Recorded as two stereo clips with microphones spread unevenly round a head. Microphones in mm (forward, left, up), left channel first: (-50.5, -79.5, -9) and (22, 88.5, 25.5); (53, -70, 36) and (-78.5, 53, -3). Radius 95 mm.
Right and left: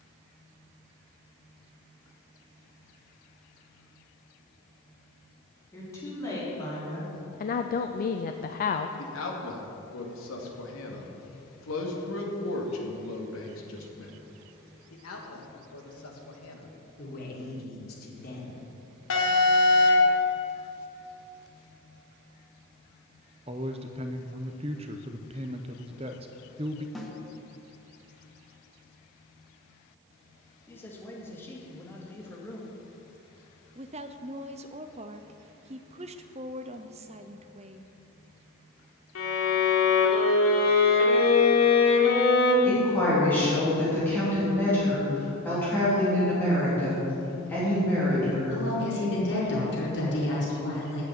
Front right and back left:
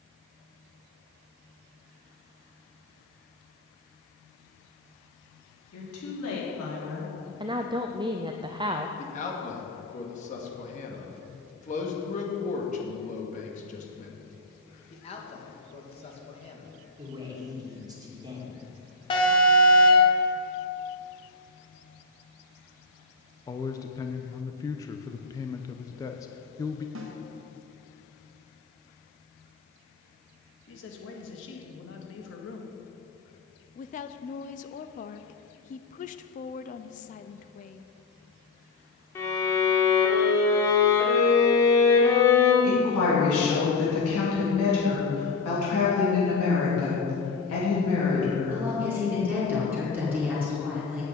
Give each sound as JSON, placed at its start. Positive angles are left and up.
{"t": 5.7, "sound": "a woman speaking", "azimuth_deg": -35, "distance_m": 3.5}
{"t": 7.4, "sound": "a woman speaking", "azimuth_deg": -155, "distance_m": 0.6}
{"t": 9.0, "sound": "a man speaking", "azimuth_deg": -90, "distance_m": 2.0}
{"t": 14.9, "sound": "a man speaking", "azimuth_deg": -100, "distance_m": 2.0}
{"t": 17.0, "sound": "a man speaking", "azimuth_deg": -150, "distance_m": 2.5}
{"t": 19.1, "sound": "an alarm", "azimuth_deg": -110, "distance_m": 2.0}
{"t": 23.5, "sound": "a man speaking", "azimuth_deg": 20, "distance_m": 0.7}
{"t": 26.9, "sound": "a snare drum", "azimuth_deg": 150, "distance_m": 1.4}
{"t": 30.7, "sound": "a man speaking", "azimuth_deg": -30, "distance_m": 1.8}
{"t": 33.8, "sound": "a woman speaking", "azimuth_deg": 10, "distance_m": 0.6}
{"t": 39.1, "sound": "a violin", "azimuth_deg": -110, "distance_m": 2.0}
{"t": 42.6, "sound": "a woman speaking", "azimuth_deg": -30, "distance_m": 3.0}
{"t": 48.5, "sound": "a woman speaking", "azimuth_deg": -135, "distance_m": 5.0}